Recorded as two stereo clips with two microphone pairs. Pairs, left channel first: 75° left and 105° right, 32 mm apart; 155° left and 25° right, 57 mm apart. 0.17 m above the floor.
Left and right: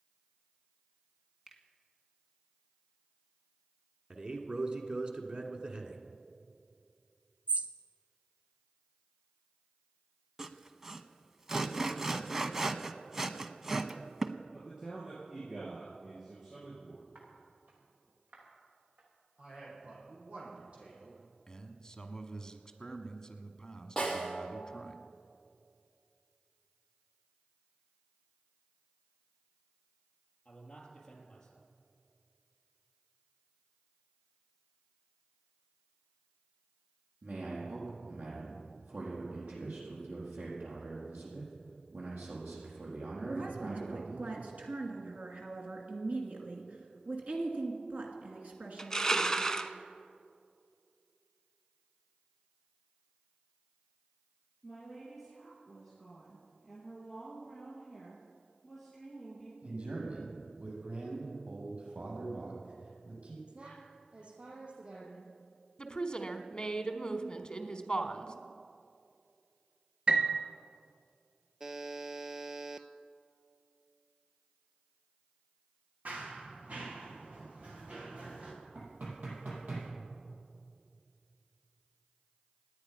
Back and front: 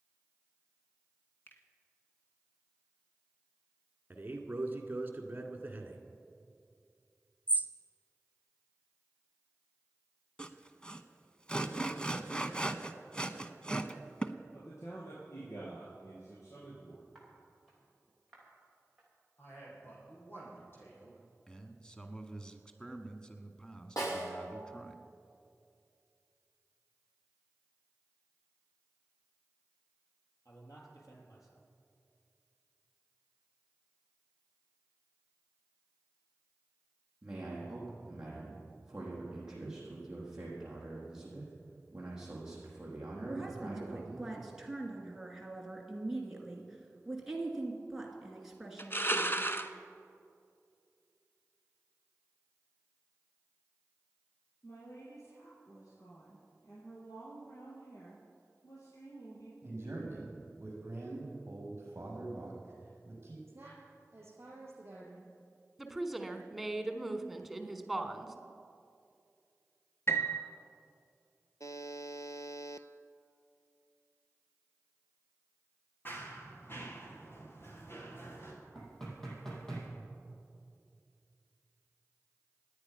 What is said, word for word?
At eight, Rosie goes to bed with a headache. The town of Egon is of some importance. I had but one potato. And some of his experiments in the past have been rather trying. I will not defend myself. May I hope, madam, for your interest with your fair daughter Elizabeth, when I solicit for the honor of the husband's quick glance turned on her, however, immediately, with anything but an expression of My lady's hat was gone, and her long brown hair was streaming before. In Germany, with grand old Father Bach, the key snap as far as the garden. The prisoner made a movement in his bonds.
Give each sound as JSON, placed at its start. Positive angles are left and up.
{"t": 1.5, "sound": "a finger snap", "azimuth_deg": 175, "distance_m": 1.5}
{"t": 4.1, "sound": "a man speaking", "azimuth_deg": -70, "distance_m": 1.7}
{"t": 7.5, "sound": "a bird", "azimuth_deg": -80, "distance_m": 0.8}
{"t": 10.4, "sound": "sawing", "azimuth_deg": -165, "distance_m": 0.7}
{"t": 14.5, "sound": "a man speaking", "azimuth_deg": 180, "distance_m": 4.0}
{"t": 17.1, "sound": "footsteps", "azimuth_deg": -115, "distance_m": 6.5}
{"t": 19.4, "sound": "a man speaking", "azimuth_deg": -155, "distance_m": 6.5}
{"t": 21.5, "sound": "a man speaking", "azimuth_deg": 100, "distance_m": 1.2}
{"t": 24.0, "sound": "a snare drum", "azimuth_deg": 145, "distance_m": 7.5}
{"t": 30.4, "sound": "a man speaking", "azimuth_deg": 145, "distance_m": 4.5}
{"t": 37.2, "sound": "a man speaking", "azimuth_deg": -100, "distance_m": 5.0}
{"t": 43.3, "sound": "a woman speaking", "azimuth_deg": -105, "distance_m": 2.5}
{"t": 48.8, "sound": "crushing", "azimuth_deg": 135, "distance_m": 0.8}
{"t": 54.6, "sound": "a woman speaking", "azimuth_deg": 165, "distance_m": 4.0}
{"t": 59.6, "sound": "a man speaking", "azimuth_deg": -75, "distance_m": 7.0}
{"t": 63.5, "sound": "a woman speaking", "azimuth_deg": -65, "distance_m": 7.5}
{"t": 65.8, "sound": "a woman speaking", "azimuth_deg": 65, "distance_m": 1.2}
{"t": 70.1, "sound": "a piano", "azimuth_deg": -160, "distance_m": 1.2}
{"t": 71.6, "sound": "a buzzer", "azimuth_deg": 175, "distance_m": 0.7}
{"t": 76.0, "sound": "running footsteps", "azimuth_deg": -150, "distance_m": 3.5}
{"t": 78.8, "sound": "knocking", "azimuth_deg": -120, "distance_m": 5.5}